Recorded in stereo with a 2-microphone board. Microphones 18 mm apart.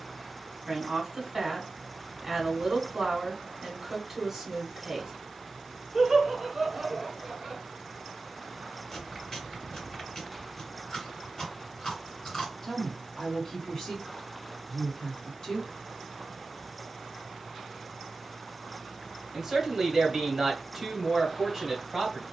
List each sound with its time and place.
0.7 s a woman speaking: 20° right (ahead or behind), 1.6 m
5.9 s laughter: 25° right (ahead or behind), 1.4 m
8.9 s chewing: 25° left (ahead or behind), 2 m
12.6 s a woman speaking: 40° left (ahead or behind), 1.3 m
19.3 s a man speaking: 20° right (ahead or behind), 1.3 m